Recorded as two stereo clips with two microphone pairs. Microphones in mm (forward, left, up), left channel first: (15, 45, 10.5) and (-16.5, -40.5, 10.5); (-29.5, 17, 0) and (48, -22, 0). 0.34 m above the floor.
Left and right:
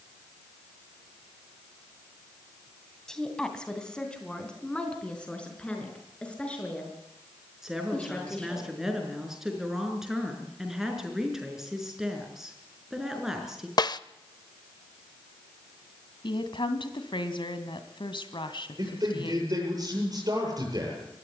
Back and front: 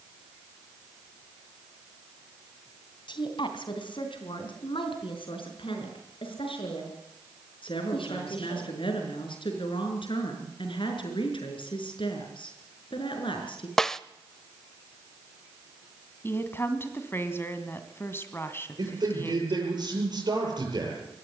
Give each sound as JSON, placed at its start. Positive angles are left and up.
{"t": 3.1, "sound": "a woman speaking", "azimuth_deg": 155, "distance_m": 3.0}
{"t": 7.6, "sound": "a woman speaking", "azimuth_deg": 165, "distance_m": 5.5}
{"t": 13.8, "sound": "a snare drum", "azimuth_deg": 70, "distance_m": 0.5}
{"t": 16.2, "sound": "a woman speaking", "azimuth_deg": 90, "distance_m": 2.0}
{"t": 18.8, "sound": "a man speaking", "azimuth_deg": -65, "distance_m": 8.5}